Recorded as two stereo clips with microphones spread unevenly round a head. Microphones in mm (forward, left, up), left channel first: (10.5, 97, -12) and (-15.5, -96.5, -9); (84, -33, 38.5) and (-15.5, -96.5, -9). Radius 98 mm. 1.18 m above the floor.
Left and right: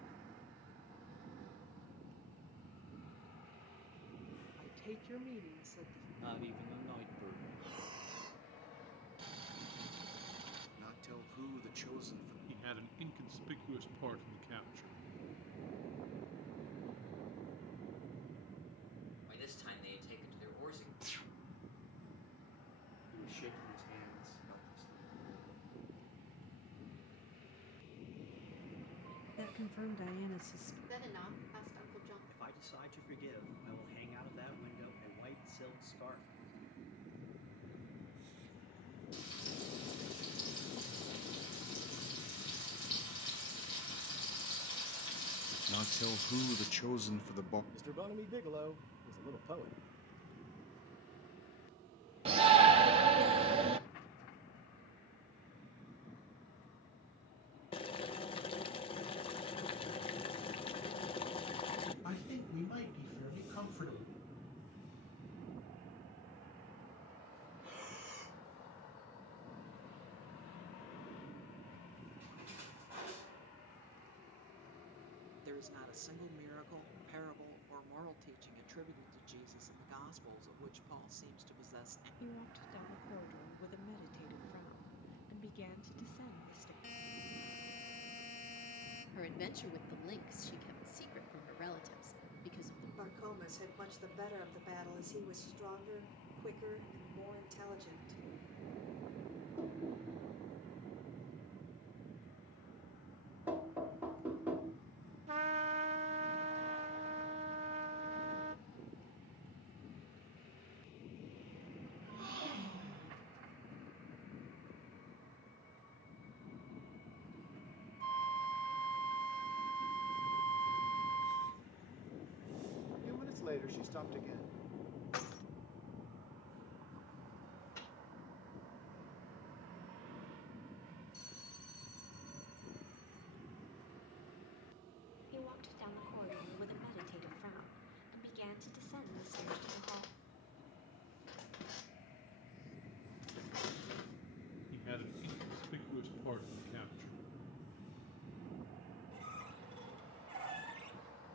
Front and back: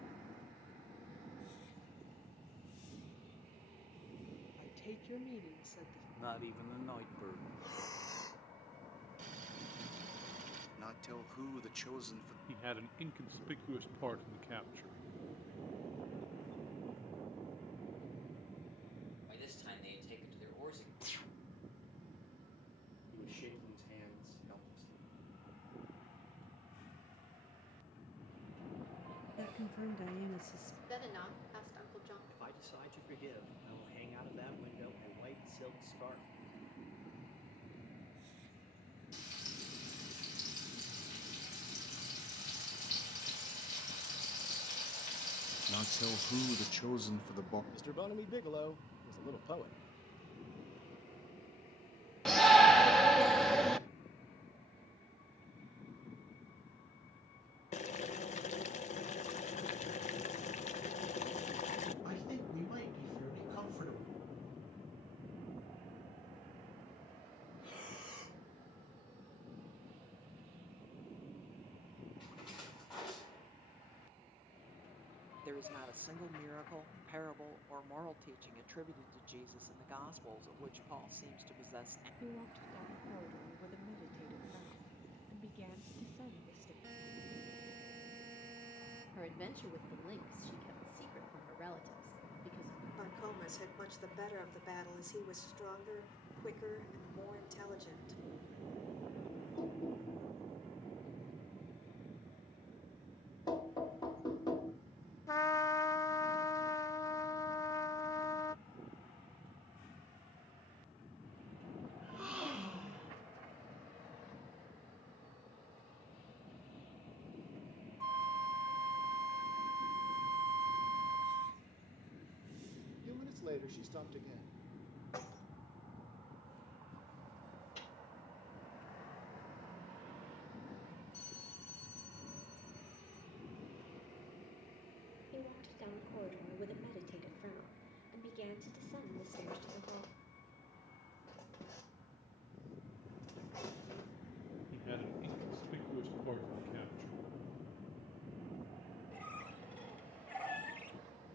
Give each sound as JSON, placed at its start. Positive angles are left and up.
{"t": 4.6, "sound": "a woman speaking", "azimuth_deg": 5, "distance_m": 1.3}
{"t": 6.2, "sound": "a man speaking", "azimuth_deg": -50, "distance_m": 1.2}
{"t": 7.6, "sound": "breathing", "azimuth_deg": -45, "distance_m": 0.7}
{"t": 9.2, "sound": "boiling", "azimuth_deg": -165, "distance_m": 0.8}
{"t": 10.8, "sound": "a man speaking", "azimuth_deg": -55, "distance_m": 0.9}
{"t": 12.5, "sound": "a man speaking", "azimuth_deg": -70, "distance_m": 0.5}
{"t": 19.3, "sound": "a man speaking", "azimuth_deg": 45, "distance_m": 6.5}
{"t": 21.0, "sound": "a gunshot", "azimuth_deg": -10, "distance_m": 4.5}
{"t": 23.1, "sound": "a man speaking", "azimuth_deg": 40, "distance_m": 2.5}
{"t": 29.4, "sound": "a woman speaking", "azimuth_deg": 55, "distance_m": 0.9}
{"t": 30.9, "sound": "a woman speaking", "azimuth_deg": -20, "distance_m": 4.0}
{"t": 32.3, "sound": "a man speaking", "azimuth_deg": 40, "distance_m": 2.0}
{"t": 39.1, "sound": "frying", "azimuth_deg": 15, "distance_m": 7.0}
{"t": 45.7, "sound": "a man speaking", "azimuth_deg": 100, "distance_m": 0.6}
{"t": 47.7, "sound": "a man speaking", "azimuth_deg": -35, "distance_m": 0.6}
{"t": 52.2, "sound": "a shout", "azimuth_deg": -105, "distance_m": 0.6}
{"t": 57.7, "sound": "boiling", "azimuth_deg": 15, "distance_m": 0.6}
{"t": 62.0, "sound": "a man speaking", "azimuth_deg": 20, "distance_m": 8.0}
{"t": 67.6, "sound": "breathing", "azimuth_deg": -15, "distance_m": 7.0}
{"t": 72.2, "sound": "a splash", "azimuth_deg": -15, "distance_m": 8.0}
{"t": 75.5, "sound": "a woman speaking", "azimuth_deg": -70, "distance_m": 0.8}
{"t": 82.2, "sound": "a woman speaking", "azimuth_deg": 125, "distance_m": 1.3}
{"t": 86.8, "sound": "a buzzer", "azimuth_deg": 115, "distance_m": 1.4}
{"t": 89.2, "sound": "a woman speaking", "azimuth_deg": 125, "distance_m": 0.8}
{"t": 93.0, "sound": "a woman speaking", "azimuth_deg": -30, "distance_m": 3.0}
{"t": 99.3, "sound": "knocking", "azimuth_deg": -15, "distance_m": 1.4}
{"t": 105.3, "sound": "a trumpet", "azimuth_deg": -40, "distance_m": 0.5}
{"t": 112.0, "sound": "a gasp", "azimuth_deg": -55, "distance_m": 2.5}
{"t": 118.0, "sound": "a flute", "azimuth_deg": -70, "distance_m": 1.0}
{"t": 123.0, "sound": "a man speaking", "azimuth_deg": 160, "distance_m": 1.3}
{"t": 125.1, "sound": "keys jangling", "azimuth_deg": 105, "distance_m": 0.6}
{"t": 127.8, "sound": "a microwave", "azimuth_deg": 5, "distance_m": 2.5}
{"t": 131.1, "sound": "a bell", "azimuth_deg": 15, "distance_m": 1.9}
{"t": 135.3, "sound": "a woman speaking", "azimuth_deg": 85, "distance_m": 2.5}
{"t": 139.1, "sound": "a squeak", "azimuth_deg": 85, "distance_m": 0.5}
{"t": 144.7, "sound": "a man speaking", "azimuth_deg": 50, "distance_m": 1.3}
{"t": 149.1, "sound": "a squeak", "azimuth_deg": -35, "distance_m": 3.0}